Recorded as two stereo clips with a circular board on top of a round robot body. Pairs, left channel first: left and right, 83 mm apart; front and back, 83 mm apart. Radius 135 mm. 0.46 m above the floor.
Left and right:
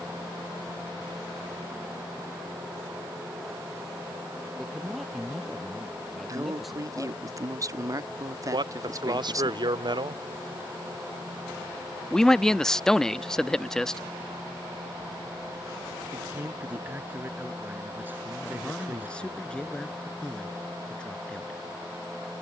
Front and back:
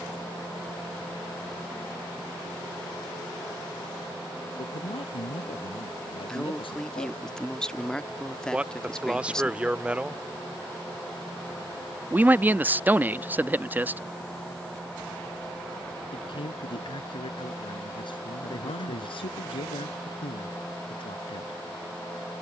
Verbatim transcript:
Behold Sleepy with the most remarkable effect. What? The philosopher of your metal? We might be in the Stone Age, said the hypnotist. It seemed to be accurate outline of his behind the super geographic opinion.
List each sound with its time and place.
4.6 s a man speaking: straight ahead
6.3 s a man speaking: 75° right
8.5 s a man speaking: 105° right
12.1 s a man speaking: 165° left
16.1 s a man speaking: 20° right
18.4 s a man speaking: 10° left